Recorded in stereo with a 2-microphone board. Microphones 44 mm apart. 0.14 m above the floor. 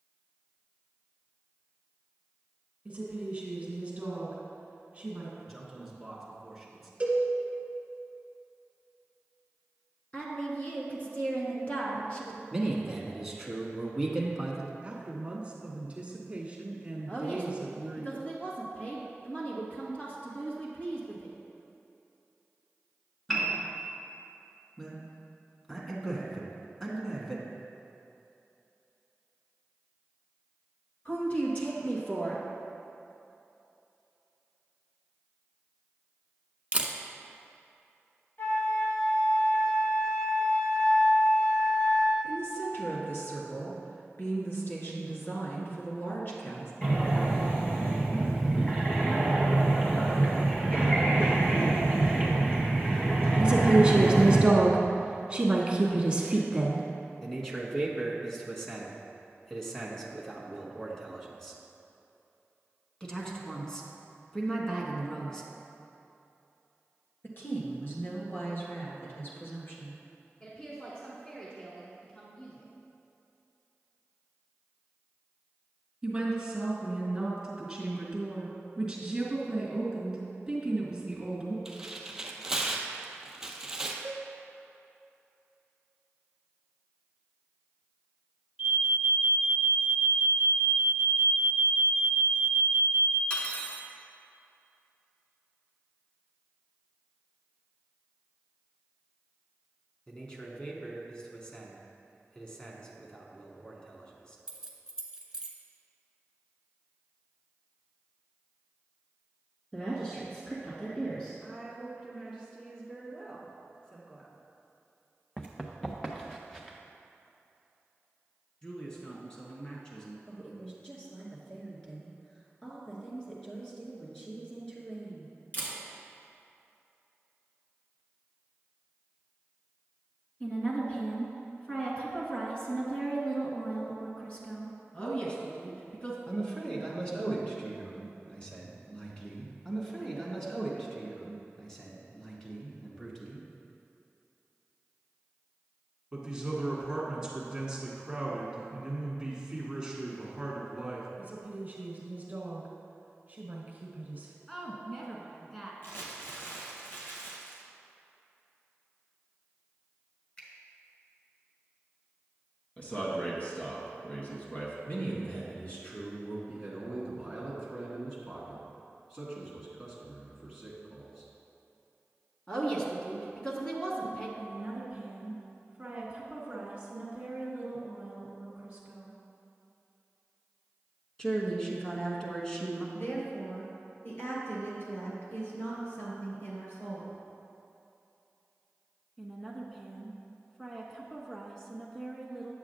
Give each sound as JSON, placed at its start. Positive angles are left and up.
{"t": 2.9, "sound": "a woman speaking", "side_deg": -25, "distance_m": 1.7}
{"t": 5.4, "sound": "a man speaking", "side_deg": 0, "distance_m": 1.7}
{"t": 7.0, "sound": "a cowbell", "side_deg": -25, "distance_m": 1.8}
{"t": 10.1, "sound": "a woman speaking", "side_deg": 35, "distance_m": 1.4}
{"t": 12.5, "sound": "a man speaking", "side_deg": -10, "distance_m": 1.1}
{"t": 14.8, "sound": "a woman speaking", "side_deg": -25, "distance_m": 1.2}
{"t": 17.1, "sound": "a woman speaking", "side_deg": 30, "distance_m": 2.0}
{"t": 23.3, "sound": "a piano", "side_deg": 15, "distance_m": 1.8}
{"t": 24.8, "sound": "a man speaking", "side_deg": 5, "distance_m": 1.3}
{"t": 31.1, "sound": "a woman speaking", "side_deg": 35, "distance_m": 2.0}
{"t": 36.7, "sound": "a camera shutter", "side_deg": -25, "distance_m": 0.6}
{"t": 38.4, "sound": "a flute", "side_deg": 60, "distance_m": 2.0}
{"t": 42.2, "sound": "a woman speaking", "side_deg": 50, "distance_m": 1.7}
{"t": 46.8, "sound": "breathing", "side_deg": 35, "distance_m": 1.8}
{"t": 53.4, "sound": "a woman speaking", "side_deg": -20, "distance_m": 1.0}
{"t": 57.2, "sound": "a man speaking", "side_deg": 10, "distance_m": 1.2}
{"t": 63.0, "sound": "a woman speaking", "side_deg": 15, "distance_m": 1.2}
{"t": 67.2, "sound": "a woman speaking", "side_deg": 50, "distance_m": 1.8}
{"t": 70.4, "sound": "a woman speaking", "side_deg": 25, "distance_m": 1.1}
{"t": 76.0, "sound": "a woman speaking", "side_deg": -15, "distance_m": 1.9}
{"t": 81.7, "sound": "tearing paper", "side_deg": -10, "distance_m": 0.8}
{"t": 84.0, "sound": "a cowbell", "side_deg": -35, "distance_m": 0.9}
{"t": 88.6, "sound": "an alarm", "side_deg": -15, "distance_m": 0.9}
{"t": 93.3, "sound": "cutlery clinking", "side_deg": 30, "distance_m": 0.9}
{"t": 100.1, "sound": "a man speaking", "side_deg": 20, "distance_m": 1.1}
{"t": 104.5, "sound": "keys jangling", "side_deg": -10, "distance_m": 0.9}
{"t": 109.7, "sound": "a woman speaking", "side_deg": 20, "distance_m": 1.9}
{"t": 111.4, "sound": "a woman speaking", "side_deg": 15, "distance_m": 2.5}
{"t": 115.4, "sound": "running footsteps", "side_deg": 15, "distance_m": 0.8}
{"t": 118.6, "sound": "a man speaking", "side_deg": 25, "distance_m": 1.6}
{"t": 120.3, "sound": "a woman speaking", "side_deg": 15, "distance_m": 2.0}
{"t": 125.5, "sound": "a camera shutter", "side_deg": 40, "distance_m": 1.8}
{"t": 130.4, "sound": "a woman speaking", "side_deg": 25, "distance_m": 1.6}
{"t": 134.9, "sound": "a woman speaking", "side_deg": 30, "distance_m": 1.9}
{"t": 136.3, "sound": "a man speaking", "side_deg": 25, "distance_m": 1.5}
{"t": 139.7, "sound": "a man speaking", "side_deg": 15, "distance_m": 1.4}
{"t": 146.1, "sound": "a man speaking", "side_deg": -15, "distance_m": 1.4}
{"t": 151.2, "sound": "a woman speaking", "side_deg": -35, "distance_m": 1.4}
{"t": 154.5, "sound": "a woman speaking", "side_deg": 5, "distance_m": 1.4}
{"t": 155.8, "sound": "crumpling", "side_deg": 45, "distance_m": 1.5}
{"t": 160.4, "sound": "a finger snap", "side_deg": 25, "distance_m": 1.5}
{"t": 162.8, "sound": "a man speaking", "side_deg": 30, "distance_m": 1.8}
{"t": 164.9, "sound": "a man speaking", "side_deg": 35, "distance_m": 1.7}
{"t": 166.5, "sound": "a man speaking", "side_deg": 0, "distance_m": 1.5}
{"t": 172.5, "sound": "a woman speaking", "side_deg": 20, "distance_m": 1.2}
{"t": 174.4, "sound": "a woman speaking", "side_deg": -20, "distance_m": 1.4}
{"t": 181.2, "sound": "a woman speaking", "side_deg": 15, "distance_m": 1.2}
{"t": 182.9, "sound": "a woman speaking", "side_deg": 55, "distance_m": 2.0}
{"t": 189.2, "sound": "a woman speaking", "side_deg": 5, "distance_m": 1.2}